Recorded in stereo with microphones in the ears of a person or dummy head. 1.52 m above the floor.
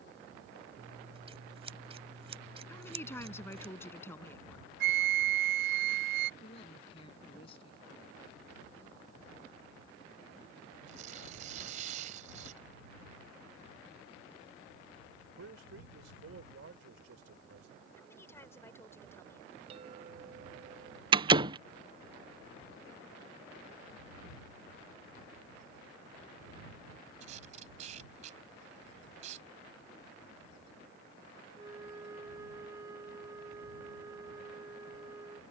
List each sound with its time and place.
0.8 s scissors: 35° right (ahead or behind)
2.7 s a woman speaking: 15° left (ahead or behind)
4.8 s a flute: 70° right (ahead or behind)
6.4 s a man speaking: 35° left (ahead or behind)
10.9 s tearing paper: 50° right (ahead or behind)
15.4 s a man speaking: 85° right
18.0 s a woman speaking: 15° left (ahead or behind)
19.7 s a clink: 35° right (ahead or behind)
21.1 s a door slam: 30° right (ahead or behind)
27.2 s tape being pulled: 45° right (ahead or behind)
31.6 s a flute: 20° right (ahead or behind)